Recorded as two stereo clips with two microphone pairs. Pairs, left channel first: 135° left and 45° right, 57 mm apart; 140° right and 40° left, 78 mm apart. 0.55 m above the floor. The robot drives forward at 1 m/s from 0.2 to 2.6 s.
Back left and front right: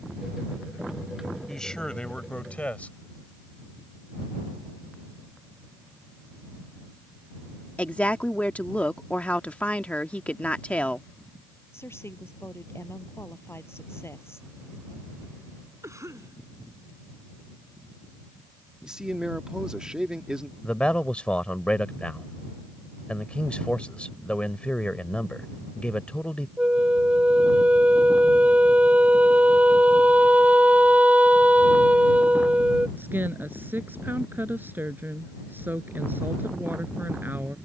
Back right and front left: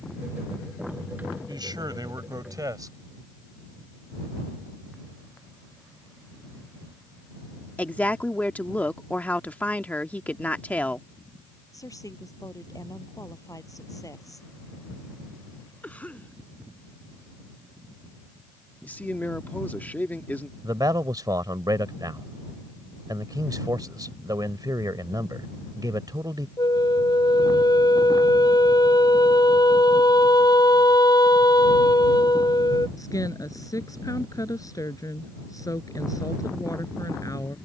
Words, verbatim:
Be sure they were grotesque. Exactly where to look or how to find her he could not tell. Cersei was voted an unqualified success. You see, in Mariposa, shaving isn't... The battle was fought on Braddock Down, and the king's forces, though inferior in number, gave a total defeat. Skin a six-pound cut of sturgeon, soak in salted water for an hour.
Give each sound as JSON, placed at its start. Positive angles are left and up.
{"t": 1.5, "sound": "a man speaking", "azimuth_deg": 55}
{"t": 7.8, "sound": "a woman speaking", "azimuth_deg": 170}
{"t": 11.7, "sound": "a woman speaking", "azimuth_deg": 175}
{"t": 15.8, "sound": "a cough", "azimuth_deg": -70}
{"t": 18.8, "sound": "a man speaking", "azimuth_deg": -110}
{"t": 20.6, "sound": "a man speaking", "azimuth_deg": 70}
{"t": 26.6, "sound": "a flute", "azimuth_deg": -110}
{"t": 33.0, "sound": "a woman speaking", "azimuth_deg": -100}